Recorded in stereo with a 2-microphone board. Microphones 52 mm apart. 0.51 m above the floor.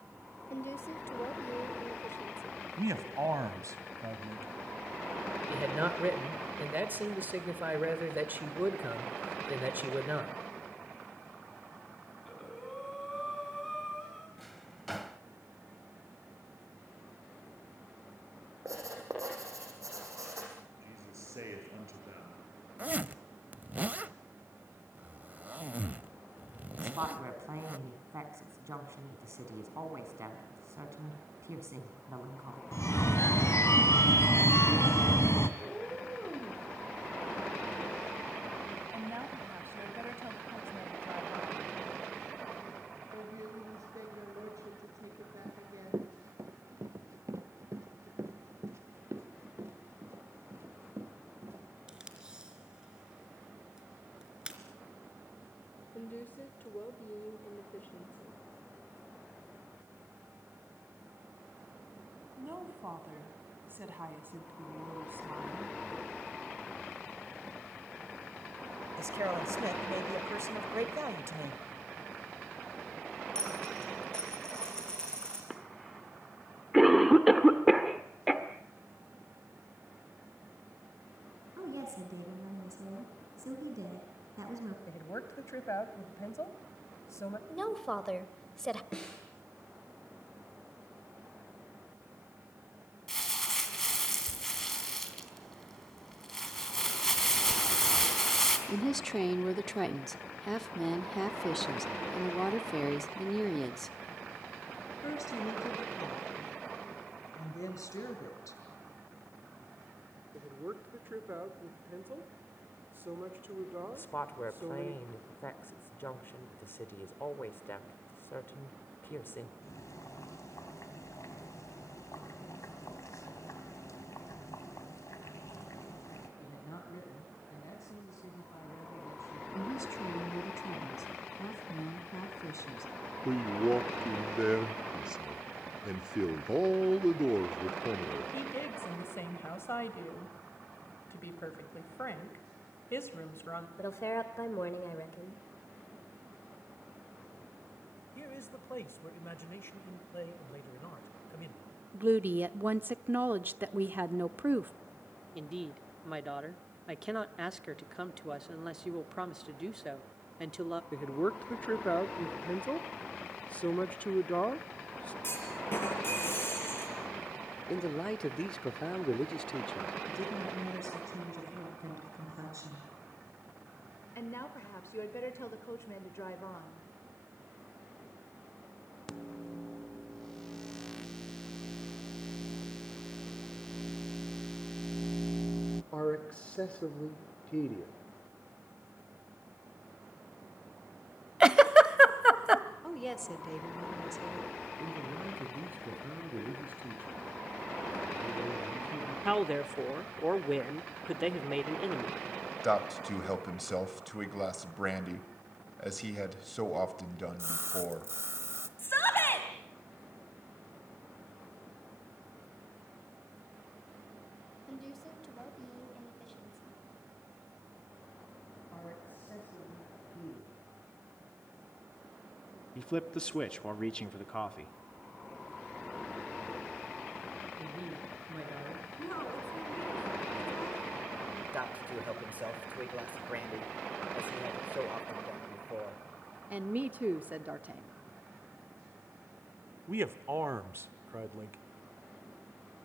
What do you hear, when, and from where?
0.5 s a woman speaking: 50° left (ahead or behind), 1.3 m
2.8 s a man speaking: 75° right (ahead or behind), 2.5 m
5.5 s a man speaking: 35° right (ahead or behind), 2.5 m
12.1 s breathing: 5° left (ahead or behind), 5.5 m
14.4 s a drawer: 5° left (ahead or behind), 1.4 m
18.6 s writing: 75° right (ahead or behind), 7.5 m
20.8 s a man speaking: 65° right (ahead or behind), 8.5 m
22.8 s a zipper: 30° right (ahead or behind), 0.7 m
26.8 s a woman speaking: 60° right (ahead or behind), 4.5 m
32.7 s a phone ringing: 60° left (ahead or behind), 2 m
35.6 s a cat meowing: 10° right (ahead or behind), 9 m
38.9 s a woman speaking: 50° right (ahead or behind), 2.5 m
43.1 s a woman speaking: 80° right, 9 m
45.5 s running footsteps: 70° right (ahead or behind), 1.9 m; by 51.6 s 45° right (ahead or behind), 5.5 m
51.9 s tape being pulled: 15° right (ahead or behind), 3.5 m
55.9 s a woman speaking: 35° left (ahead or behind), 1.9 m
62.4 s a woman speaking: 35° right (ahead or behind), 3.5 m
69.0 s a man speaking: 60° right (ahead or behind), 1.9 m
73.3 s a dropped coin: 15° left (ahead or behind), 5.5 m
75.5 s a cough: 5° right (ahead or behind), 1.6 m
81.6 s a woman speaking: 80° right, 6 m
84.9 s a woman speaking: 65° left (ahead or behind), 2.5 m
87.5 s a woman speaking: 10° left (ahead or behind), 1.9 m
88.9 s a snare drum: 15° left (ahead or behind), 8 m
93.1 s crumpling: 10° left (ahead or behind), 3.5 m
98.7 s a woman speaking: 5° left (ahead or behind), 1.2 m
105.0 s a woman speaking: 85° left, 7.5 m
110.3 s a woman speaking: 40° right (ahead or behind), 1.8 m
113.9 s a woman speaking: 45° left (ahead or behind), 1.6 m
119.6 s boiling: 75° left (ahead or behind), 3.5 m
126.4 s a man speaking: 80° left, 3.5 m
129.5 s a woman speaking: 65° left (ahead or behind), 4.5 m
133.2 s a man speaking: 15° right (ahead or behind), 0.8 m
138.3 s a woman speaking: 50° left (ahead or behind), 3 m
143.8 s a woman speaking: 60° left (ahead or behind), 1.8 m
148.2 s a man speaking: 50° left (ahead or behind), 2 m
151.9 s a woman speaking: 40° right (ahead or behind), 0.9 m
155.3 s a woman speaking: 10° right (ahead or behind), 0.9 m
160.9 s a woman speaking: 25° left (ahead or behind), 0.8 m
165.2 s a clunk: 45° left (ahead or behind), 6 m
167.7 s a man speaking: 15° left (ahead or behind), 0.8 m
170.1 s a woman speaking: 75° right (ahead or behind), 8.5 m
174.2 s a woman speaking: 60° left (ahead or behind), 1.7 m
179.1 s a microwave: 10° left (ahead or behind), 0.8 m
185.9 s a man speaking: 25° left (ahead or behind), 1.3 m
191.4 s a giggle: 15° right (ahead or behind), 1.1 m
192.8 s a woman speaking: centre (ahead or behind), 1.8 m
194.8 s a man speaking: 35° right (ahead or behind), 4.5 m
199.2 s a man speaking: 10° right (ahead or behind), 1.1 m
202.6 s a man speaking: centre (ahead or behind), 2 m
207.4 s a splash: 55° right (ahead or behind), 1.4 m
208.8 s a shout: 45° left (ahead or behind), 4.5 m
214.7 s a woman speaking: 5° left (ahead or behind), 4 m
218.7 s a man speaking: 35° left (ahead or behind), 5 m
222.8 s a man speaking: 20° left (ahead or behind), 1.0 m
227.6 s a woman speaking: 30° right (ahead or behind), 6.5 m
229.0 s a woman speaking: 50° left (ahead or behind), 6.5 m
231.5 s a man speaking: 30° right (ahead or behind), 2.5 m
236.5 s a woman speaking: 30° right (ahead or behind), 1.0 m
239.9 s a man speaking: 50° right (ahead or behind), 1.2 m